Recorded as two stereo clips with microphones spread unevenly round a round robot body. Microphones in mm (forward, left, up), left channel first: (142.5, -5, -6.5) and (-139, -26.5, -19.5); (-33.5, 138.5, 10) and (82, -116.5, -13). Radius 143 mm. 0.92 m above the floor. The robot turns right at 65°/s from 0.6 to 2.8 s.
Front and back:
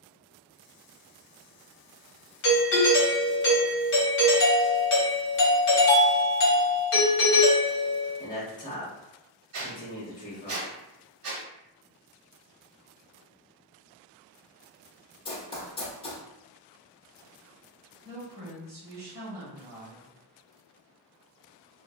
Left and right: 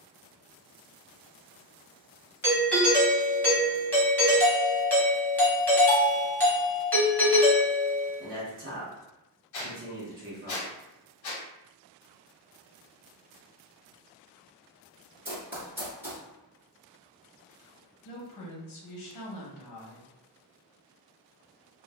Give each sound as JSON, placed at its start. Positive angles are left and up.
{"t": 2.4, "sound": "a doorbell", "azimuth_deg": 5, "distance_m": 1.0}
{"t": 8.2, "sound": "a man speaking", "azimuth_deg": -65, "distance_m": 0.8}
{"t": 9.5, "sound": "a whoosh", "azimuth_deg": 145, "distance_m": 0.9}
{"t": 15.2, "sound": "running footsteps", "azimuth_deg": 20, "distance_m": 0.9}
{"t": 18.1, "sound": "a woman speaking", "azimuth_deg": 130, "distance_m": 0.7}